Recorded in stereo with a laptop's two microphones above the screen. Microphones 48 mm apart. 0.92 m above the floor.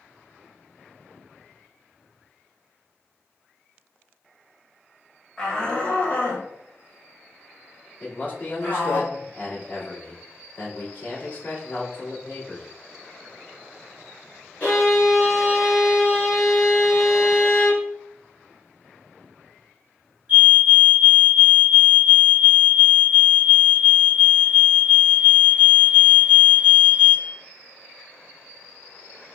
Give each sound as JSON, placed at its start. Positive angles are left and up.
{"t": 5.4, "sound": "a shout", "side_deg": 15, "distance_m": 1.0}
{"t": 8.0, "sound": "a man speaking", "side_deg": 30, "distance_m": 1.7}
{"t": 14.6, "sound": "a violin", "side_deg": 30, "distance_m": 1.6}
{"t": 20.3, "sound": "a fire alarm", "side_deg": -30, "distance_m": 2.0}